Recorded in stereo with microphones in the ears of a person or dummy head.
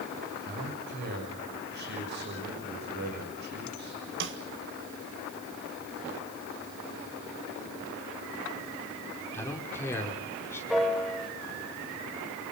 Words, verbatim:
care. She is surrendered with red on her cheeks. I don't care.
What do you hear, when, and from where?
0.4 s a man speaking: 50° right (ahead or behind), 6 m
4.2 s a snare drum: 60° right (ahead or behind), 1.7 m
9.3 s a man speaking: 10° left (ahead or behind), 4.5 m
10.7 s a piano: centre (ahead or behind), 3 m